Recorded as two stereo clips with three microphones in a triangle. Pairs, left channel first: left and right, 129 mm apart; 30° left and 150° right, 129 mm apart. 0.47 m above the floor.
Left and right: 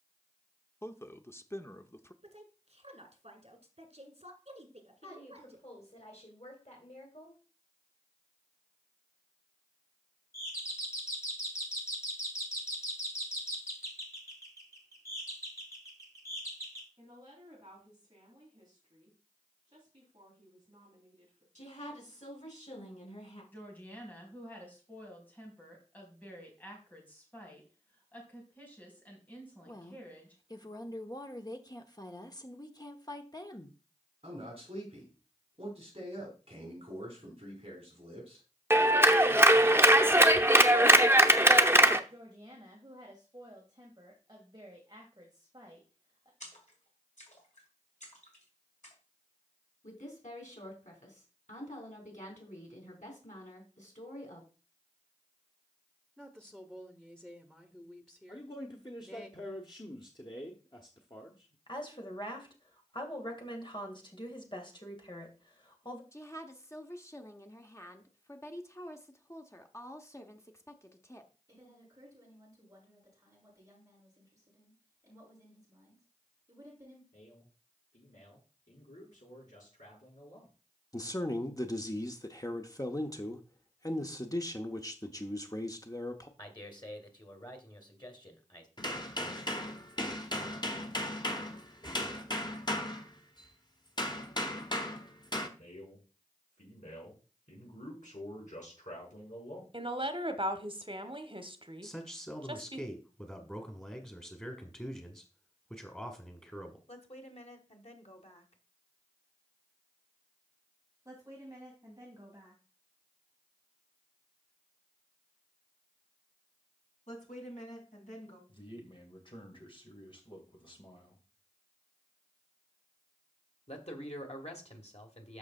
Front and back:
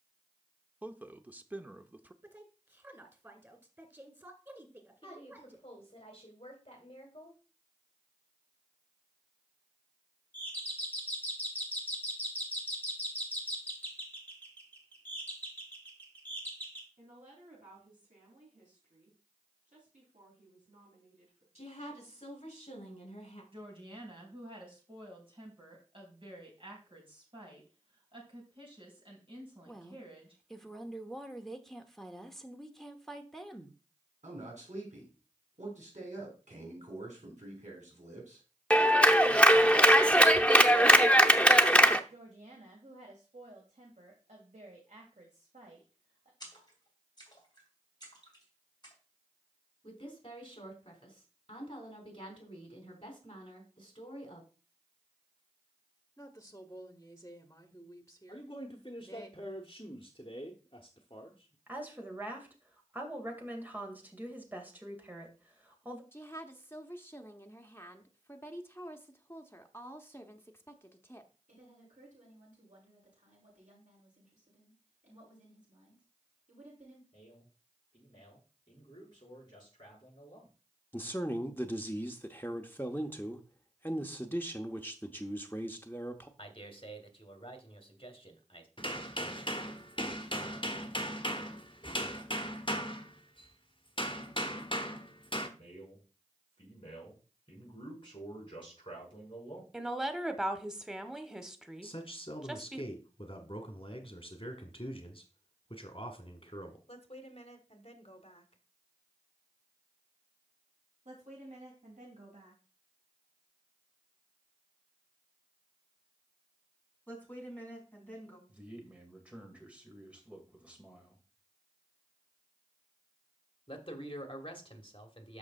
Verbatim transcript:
Clotho, the spinner of the thr- But I cannot find out that Jane saw anything of him. How do you propose that I should work that miracle? In a letter about his family history, just before he was nominated for... She had a silver shilling in her hand. Georgiana, who had a spoiled temper, a very acrid spite, a capricious and insolent well, carriage... if we're underwater, they can't fight us, and we can't fight them. I'm not sleepy. Want to stay up. Came in chorus from Three Pairs of Lips. Georgiana, who had a spoiled temper, a very acrid spite... With this very short preface, Aunt Eleanor began to read in her best manner the story of... Not the sole bolognese am I who weeps here. Are you going to finish Nay. that pair of shoes today? Asked Defarge. As for the raft, I will recommend Hans to do his best to repair it. Although she had a silver shilling in her hand, for Betty Towers had told her all servants expected a tip. If it had occurred to anyone to wonder at the time what the young man was interested in, and what was in his mind, it would have been in... Male, female, in groups, or just traveling alone. Concerning the disease that Herod fell into, and the sedition which the Jews raised thereupon. I dare say that you are right in your suggestion. I... Male, female, in groups, or just traveling alone. In a letter about his family history... Such seldom escape be... without broken legs or severe contusions, which are often incurable. Let's wait a minute and then go back. Let's wait a minute and then go back. Let's wait a minute and then go. The ape-man returned her serious look with a smile. Let the reader arrest himself in the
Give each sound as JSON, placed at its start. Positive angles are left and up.
{"t": 0.8, "sound": "a man speaking", "azimuth_deg": 145, "distance_m": 0.8}
{"t": 2.2, "sound": "a woman speaking", "azimuth_deg": -90, "distance_m": 1.8}
{"t": 5.0, "sound": "a woman speaking", "azimuth_deg": 65, "distance_m": 2.5}
{"t": 10.3, "sound": "a doorbell", "azimuth_deg": 75, "distance_m": 1.9}
{"t": 17.0, "sound": "a woman speaking", "azimuth_deg": -145, "distance_m": 3.5}
{"t": 21.6, "sound": "a woman speaking", "azimuth_deg": 70, "distance_m": 5.0}
{"t": 23.5, "sound": "a woman speaking", "azimuth_deg": 165, "distance_m": 4.0}
{"t": 29.6, "sound": "a woman speaking", "azimuth_deg": 115, "distance_m": 1.1}
{"t": 34.2, "sound": "a man speaking", "azimuth_deg": -130, "distance_m": 4.0}
{"t": 38.7, "sound": "a clap", "azimuth_deg": -40, "distance_m": 0.7}
{"t": 42.1, "sound": "a woman speaking", "azimuth_deg": -145, "distance_m": 2.0}
{"t": 46.4, "sound": "a splash", "azimuth_deg": 85, "distance_m": 3.0}
{"t": 49.8, "sound": "a woman speaking", "azimuth_deg": 75, "distance_m": 4.0}
{"t": 56.2, "sound": "a woman speaking", "azimuth_deg": 10, "distance_m": 1.1}
{"t": 58.3, "sound": "a man speaking", "azimuth_deg": 55, "distance_m": 1.1}
{"t": 61.7, "sound": "a woman speaking", "azimuth_deg": 135, "distance_m": 2.5}
{"t": 66.1, "sound": "a woman speaking", "azimuth_deg": 65, "distance_m": 1.0}
{"t": 71.5, "sound": "a woman speaking", "azimuth_deg": -150, "distance_m": 7.0}
{"t": 77.1, "sound": "a man speaking", "azimuth_deg": 80, "distance_m": 6.5}
{"t": 80.9, "sound": "a man speaking", "azimuth_deg": 80, "distance_m": 0.8}
{"t": 86.4, "sound": "a man speaking", "azimuth_deg": 50, "distance_m": 1.9}
{"t": 88.8, "sound": "hammering", "azimuth_deg": 55, "distance_m": 1.0}
{"t": 95.6, "sound": "a man speaking", "azimuth_deg": 80, "distance_m": 5.5}
{"t": 99.7, "sound": "a woman speaking", "azimuth_deg": -65, "distance_m": 1.0}
{"t": 101.8, "sound": "a man speaking", "azimuth_deg": 20, "distance_m": 1.4}
{"t": 106.9, "sound": "a woman speaking", "azimuth_deg": 65, "distance_m": 1.7}
{"t": 111.0, "sound": "a woman speaking", "azimuth_deg": -155, "distance_m": 2.5}
{"t": 117.1, "sound": "a woman speaking", "azimuth_deg": 105, "distance_m": 4.0}
{"t": 118.5, "sound": "a man speaking", "azimuth_deg": 130, "distance_m": 2.5}
{"t": 123.7, "sound": "a man speaking", "azimuth_deg": 70, "distance_m": 1.8}